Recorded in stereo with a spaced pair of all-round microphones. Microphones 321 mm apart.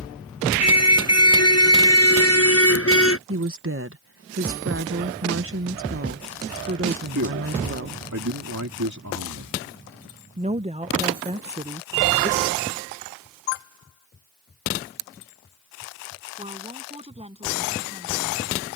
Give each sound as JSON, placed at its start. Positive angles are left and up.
{"t": 0.6, "sound": "a car horn", "side_deg": 50}
{"t": 3.3, "sound": "a woman speaking", "side_deg": -40}
{"t": 7.0, "sound": "a man speaking", "side_deg": -55}
{"t": 10.4, "sound": "a woman speaking", "side_deg": -20}
{"t": 16.4, "sound": "a woman speaking", "side_deg": -15}